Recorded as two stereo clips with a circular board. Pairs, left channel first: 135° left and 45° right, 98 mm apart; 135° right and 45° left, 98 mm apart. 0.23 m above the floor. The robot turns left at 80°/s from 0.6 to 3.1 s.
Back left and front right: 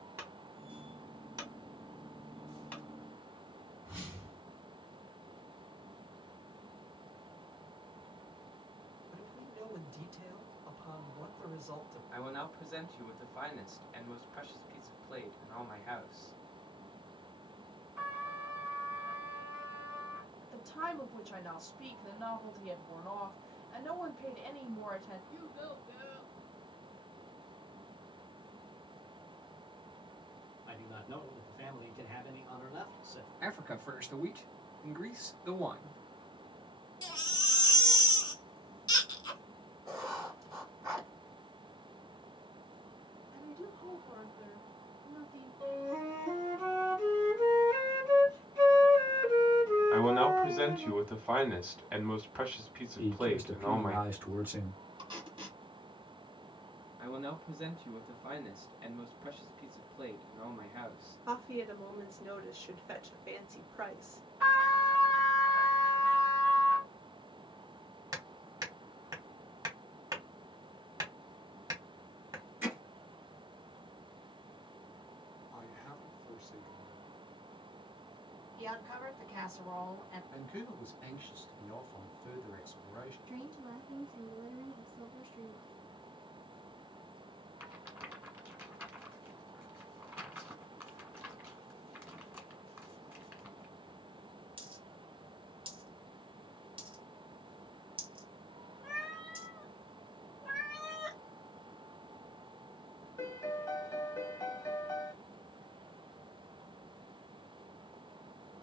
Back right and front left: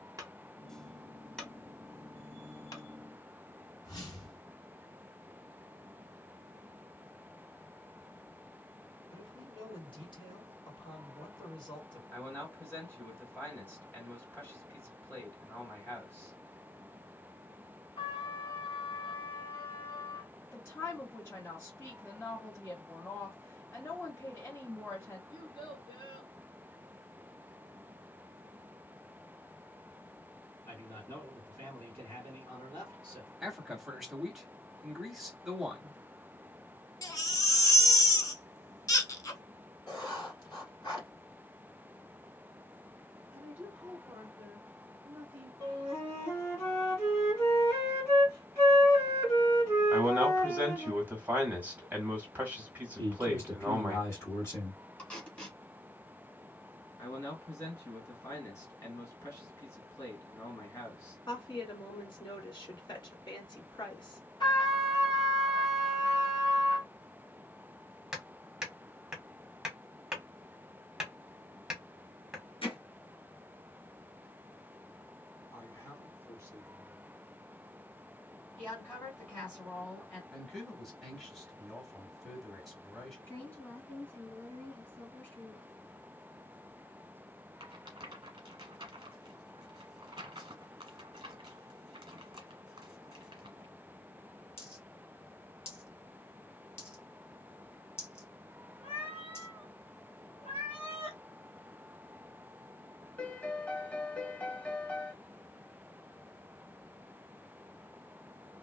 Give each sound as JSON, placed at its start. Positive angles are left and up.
{"t": 0.2, "sound": "a clunk", "azimuth_deg": 10, "distance_m": 0.9}
{"t": 3.9, "sound": "a whoosh", "azimuth_deg": -105, "distance_m": 2.0}
{"t": 9.1, "sound": "a man speaking", "azimuth_deg": -105, "distance_m": 2.0}
{"t": 12.1, "sound": "a man speaking", "azimuth_deg": -155, "distance_m": 1.6}
{"t": 18.0, "sound": "a trumpet", "azimuth_deg": -115, "distance_m": 0.8}
{"t": 20.4, "sound": "a woman speaking", "azimuth_deg": -130, "distance_m": 1.1}
{"t": 25.3, "sound": "a child speaking", "azimuth_deg": -105, "distance_m": 1.5}
{"t": 30.6, "sound": "a man speaking", "azimuth_deg": -80, "distance_m": 2.0}
{"t": 33.4, "sound": "a man speaking", "azimuth_deg": -35, "distance_m": 1.0}
{"t": 37.0, "sound": "a baby crying", "azimuth_deg": 175, "distance_m": 0.8}
{"t": 39.9, "sound": "writing", "azimuth_deg": -95, "distance_m": 1.9}
{"t": 43.3, "sound": "a woman speaking", "azimuth_deg": -15, "distance_m": 1.0}
{"t": 45.6, "sound": "a flute", "azimuth_deg": -80, "distance_m": 2.0}
{"t": 49.9, "sound": "a man speaking", "azimuth_deg": 5, "distance_m": 1.5}
{"t": 53.0, "sound": "a man speaking", "azimuth_deg": -100, "distance_m": 1.9}
{"t": 55.0, "sound": "tape being pulled", "azimuth_deg": -60, "distance_m": 1.3}
{"t": 57.0, "sound": "a man speaking", "azimuth_deg": -80, "distance_m": 2.0}
{"t": 61.3, "sound": "a woman speaking", "azimuth_deg": -100, "distance_m": 2.0}
{"t": 64.4, "sound": "a trumpet", "azimuth_deg": -110, "distance_m": 2.5}
{"t": 68.1, "sound": "hammering", "azimuth_deg": -35, "distance_m": 1.2}
{"t": 72.6, "sound": "hammering", "azimuth_deg": -110, "distance_m": 1.5}
{"t": 75.5, "sound": "a man speaking", "azimuth_deg": -135, "distance_m": 1.9}
{"t": 78.6, "sound": "a woman speaking", "azimuth_deg": -80, "distance_m": 1.8}
{"t": 80.3, "sound": "a man speaking", "azimuth_deg": 140, "distance_m": 1.5}
{"t": 83.3, "sound": "a woman speaking", "azimuth_deg": -65, "distance_m": 1.7}
{"t": 87.6, "sound": "a rattle", "azimuth_deg": 25, "distance_m": 1.0}
{"t": 94.6, "sound": "a dropped coin", "azimuth_deg": -70, "distance_m": 1.2}
{"t": 98.8, "sound": "a cat meowing", "azimuth_deg": -130, "distance_m": 1.1}
{"t": 103.2, "sound": "a piano", "azimuth_deg": 160, "distance_m": 0.5}